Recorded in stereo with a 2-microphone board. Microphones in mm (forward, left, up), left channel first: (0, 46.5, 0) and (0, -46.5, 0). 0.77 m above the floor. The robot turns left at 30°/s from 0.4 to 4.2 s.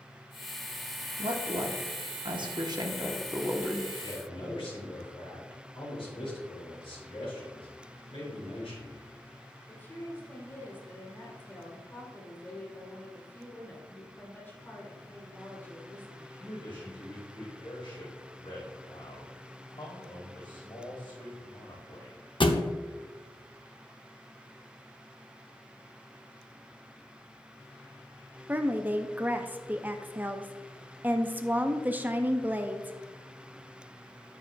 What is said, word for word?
What life? asked Grushenka, bewildered. Yeah, I've never seen it like that. Almost mystical with suggestions. Maybe mention. The curious thing is that in that tale, property laid by one of the few women who play much part in the mythology of this. In addition to the complete airship, red cloud, Tom owned a small Swift monoplane. Firmly they grasped the axe helves and swung the shining blades.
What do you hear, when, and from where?
1.2 s a woman speaking: 85° right, 1.2 m; by 3.9 s 165° right, 1.2 m
4.0 s a man speaking: 75° left (ahead or behind), 3.5 m; by 9.0 s 80° left, 3.5 m
9.7 s a woman speaking: 25° left (ahead or behind), 3 m
16.4 s a man speaking: 60° left (ahead or behind), 4.5 m
22.4 s a thud: 60° left (ahead or behind), 0.7 m
28.5 s a woman speaking: 20° right (ahead or behind), 0.6 m